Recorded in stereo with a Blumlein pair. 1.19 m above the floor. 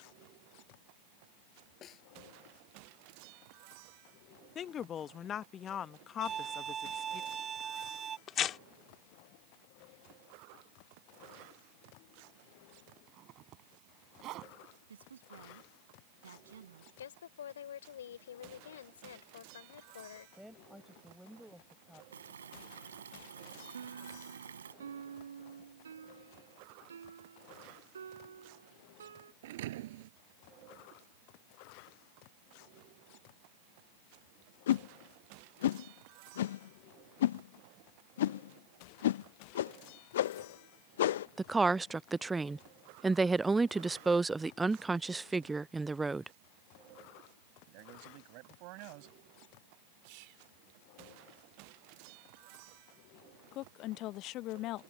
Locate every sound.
1.8 s a snare drum: 30° left
4.5 s a woman speaking: 25° left
6.2 s a violin: 25° right
8.3 s tearing paper: 30° left
13.0 s a zipper: 35° right
14.9 s a woman speaking: 70° right
17.0 s a woman speaking: 65° left
20.4 s a woman speaking: straight ahead
22.1 s boiling: 70° right
23.7 s a piano: 70° right
29.4 s a thud: 55° right
34.7 s a whoosh: 60° left
41.4 s a woman speaking: 10° right
47.7 s a man speaking: 45° right
50.0 s whispering: 45° right
53.5 s a woman speaking: 35° left